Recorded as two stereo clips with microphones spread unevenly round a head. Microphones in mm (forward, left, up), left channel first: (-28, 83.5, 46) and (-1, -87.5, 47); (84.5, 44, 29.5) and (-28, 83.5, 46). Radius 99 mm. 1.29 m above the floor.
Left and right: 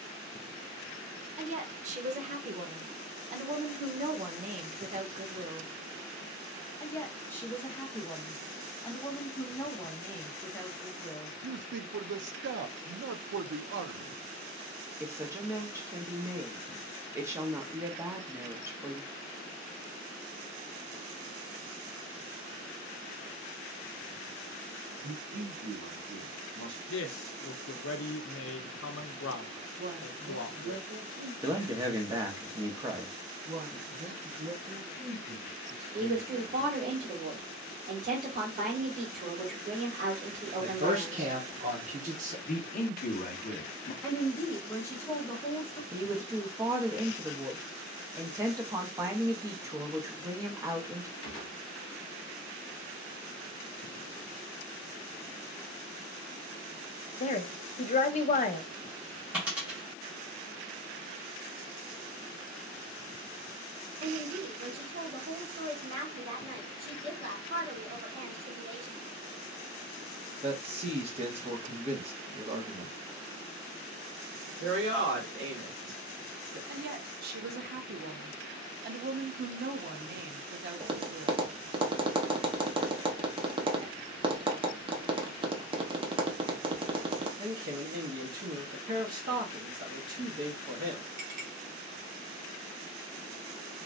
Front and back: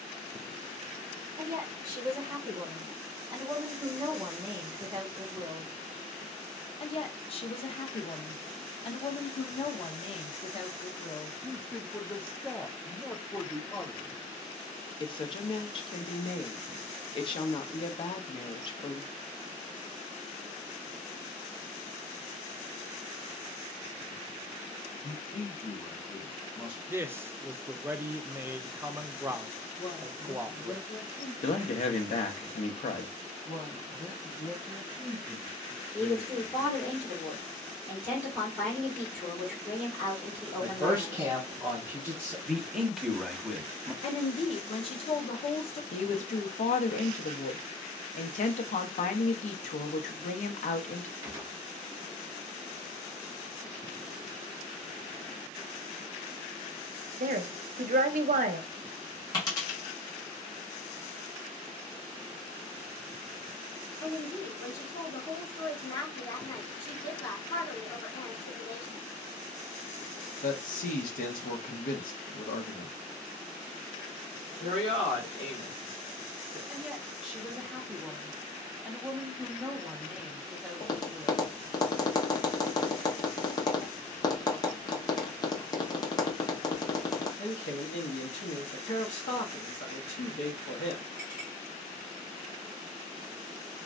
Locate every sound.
1.4 s a woman speaking: 130° right, 0.7 m
6.8 s a woman speaking: 20° left, 0.7 m
11.4 s a man speaking: 100° right, 0.5 m
15.0 s a woman speaking: 10° right, 0.7 m
25.0 s a man speaking: 95° right, 0.9 m
26.9 s a man speaking: 90° left, 0.6 m
29.8 s a man speaking: 105° right, 1.5 m
31.4 s a man speaking: 15° right, 0.8 m
33.5 s a man speaking: 115° right, 1.9 m
35.9 s a woman speaking: 105° right, 1.7 m
40.6 s a man speaking: 130° right, 1.4 m
42.5 s a man speaking: 70° left, 0.9 m
44.0 s a woman speaking: 20° left, 0.7 m
45.9 s a woman speaking: 5° right, 0.8 m
51.2 s a gunshot: 150° left, 1.1 m
57.2 s a woman speaking: 150° left, 0.6 m
59.3 s a dropped coin: 10° right, 0.9 m
64.0 s a woman speaking: 90° right, 1.7 m
70.4 s a man speaking: 20° right, 0.9 m
74.6 s a woman speaking: 70° right, 1.5 m
76.7 s a woman speaking: 110° right, 0.8 m
80.8 s tapping: 35° right, 0.6 m
87.4 s a man speaking: 35° right, 0.9 m
91.2 s a clink: 120° right, 1.0 m